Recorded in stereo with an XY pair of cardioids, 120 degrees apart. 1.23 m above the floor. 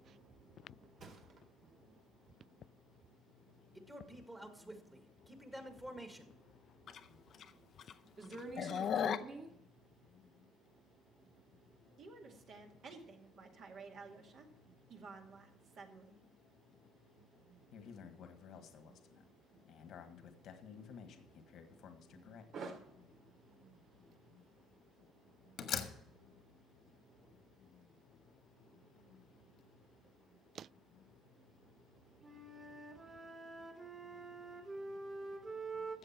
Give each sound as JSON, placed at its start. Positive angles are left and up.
{"t": 1.0, "sound": "a thud", "azimuth_deg": -55, "distance_m": 2.0}
{"t": 3.8, "sound": "a man speaking", "azimuth_deg": -15, "distance_m": 1.7}
{"t": 6.9, "sound": "chewing", "azimuth_deg": 50, "distance_m": 0.7}
{"t": 8.2, "sound": "a woman speaking", "azimuth_deg": -35, "distance_m": 2.5}
{"t": 12.0, "sound": "a woman speaking", "azimuth_deg": -55, "distance_m": 2.0}
{"t": 17.7, "sound": "a man speaking", "azimuth_deg": 60, "distance_m": 1.5}
{"t": 22.5, "sound": "a thud", "azimuth_deg": -65, "distance_m": 2.0}
{"t": 25.6, "sound": "a door slam", "azimuth_deg": 55, "distance_m": 1.4}
{"t": 32.2, "sound": "a flute", "azimuth_deg": -25, "distance_m": 2.0}